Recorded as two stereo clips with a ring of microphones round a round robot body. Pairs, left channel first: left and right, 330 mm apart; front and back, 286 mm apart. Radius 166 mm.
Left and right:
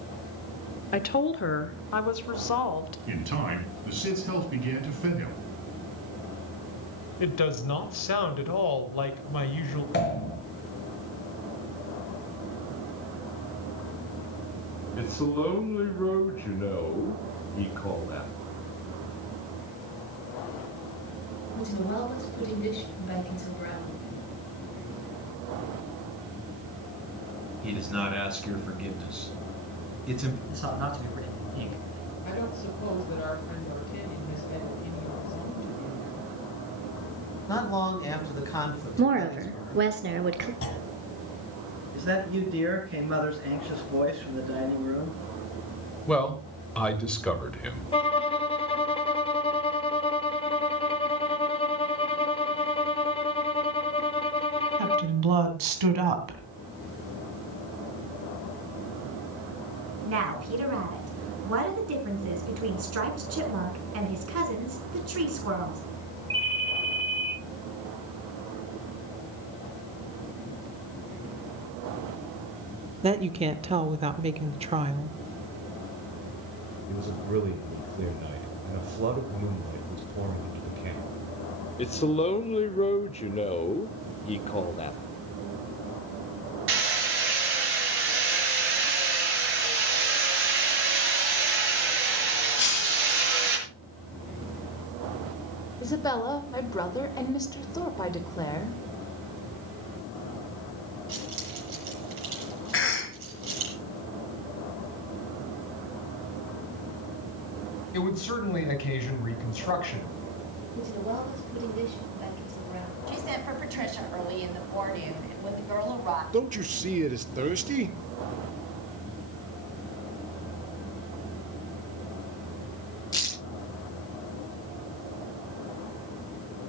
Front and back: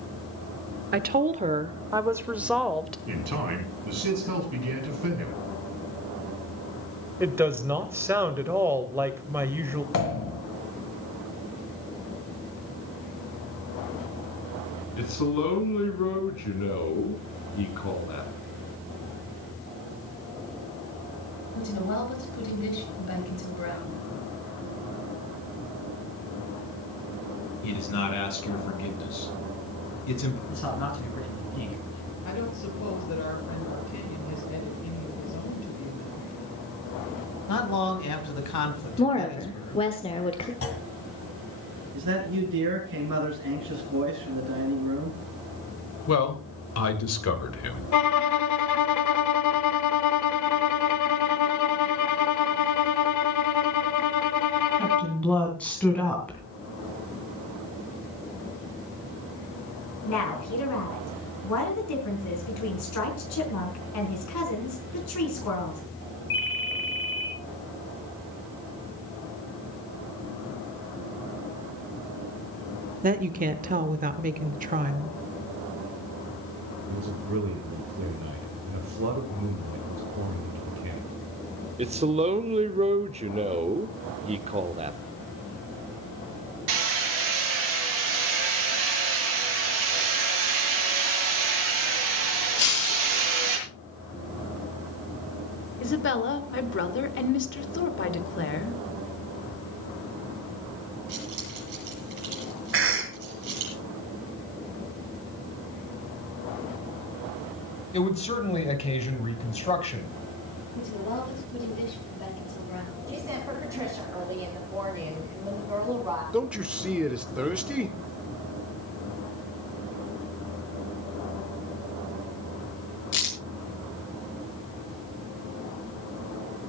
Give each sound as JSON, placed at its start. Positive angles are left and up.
{"t": 0.9, "sound": "a woman speaking", "azimuth_deg": 145, "distance_m": 0.9}
{"t": 3.1, "sound": "a man speaking", "azimuth_deg": -145, "distance_m": 4.0}
{"t": 7.2, "sound": "a woman speaking", "azimuth_deg": 100, "distance_m": 1.9}
{"t": 9.9, "sound": "a pop", "azimuth_deg": 30, "distance_m": 2.5}
{"t": 15.0, "sound": "a man speaking", "azimuth_deg": 5, "distance_m": 4.0}
{"t": 21.6, "sound": "a woman speaking", "azimuth_deg": 30, "distance_m": 8.0}
{"t": 27.6, "sound": "a man speaking", "azimuth_deg": -5, "distance_m": 4.5}
{"t": 30.5, "sound": "a man speaking", "azimuth_deg": -45, "distance_m": 6.0}
{"t": 32.2, "sound": "a woman speaking", "azimuth_deg": 25, "distance_m": 8.5}
{"t": 37.5, "sound": "a man speaking", "azimuth_deg": 10, "distance_m": 3.5}
{"t": 39.0, "sound": "a woman speaking", "azimuth_deg": -60, "distance_m": 1.1}
{"t": 40.6, "sound": "a clunk", "azimuth_deg": 40, "distance_m": 2.5}
{"t": 41.9, "sound": "a man speaking", "azimuth_deg": -145, "distance_m": 5.5}
{"t": 46.1, "sound": "a man speaking", "azimuth_deg": 5, "distance_m": 2.5}
{"t": 47.9, "sound": "a violin", "azimuth_deg": 15, "distance_m": 0.7}
{"t": 54.8, "sound": "a woman speaking", "azimuth_deg": -85, "distance_m": 3.0}
{"t": 60.0, "sound": "a woman speaking", "azimuth_deg": -40, "distance_m": 5.0}
{"t": 66.3, "sound": "a ringtone", "azimuth_deg": -15, "distance_m": 6.0}
{"t": 73.0, "sound": "a woman speaking", "azimuth_deg": -145, "distance_m": 0.9}
{"t": 76.9, "sound": "a man speaking", "azimuth_deg": -140, "distance_m": 1.6}
{"t": 81.8, "sound": "a man speaking", "azimuth_deg": 140, "distance_m": 0.8}
{"t": 86.7, "sound": "hammering", "azimuth_deg": -145, "distance_m": 6.0}
{"t": 92.6, "sound": "breaking glass", "azimuth_deg": 30, "distance_m": 5.5}
{"t": 95.8, "sound": "a woman speaking", "azimuth_deg": 15, "distance_m": 1.7}
{"t": 101.1, "sound": "keys jangling", "azimuth_deg": -145, "distance_m": 7.0}
{"t": 102.7, "sound": "a cough", "azimuth_deg": 140, "distance_m": 2.5}
{"t": 107.9, "sound": "a man speaking", "azimuth_deg": 65, "distance_m": 3.5}
{"t": 110.8, "sound": "a woman speaking", "azimuth_deg": -20, "distance_m": 7.5}
{"t": 113.1, "sound": "a woman speaking", "azimuth_deg": -100, "distance_m": 4.0}
{"t": 116.3, "sound": "a man speaking", "azimuth_deg": -100, "distance_m": 0.9}
{"t": 123.1, "sound": "a crack", "azimuth_deg": 10, "distance_m": 8.0}